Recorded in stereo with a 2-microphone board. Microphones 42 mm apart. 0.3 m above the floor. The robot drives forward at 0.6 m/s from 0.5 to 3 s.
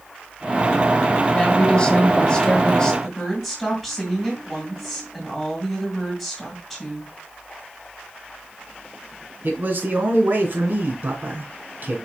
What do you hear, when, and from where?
1.3 s a woman speaking: 25° left (ahead or behind), 1.1 m; by 2.9 s 20° left (ahead or behind), 1.3 m
3.0 s a woman speaking: centre (ahead or behind), 2.5 m
9.4 s a man speaking: 65° right (ahead or behind), 2.5 m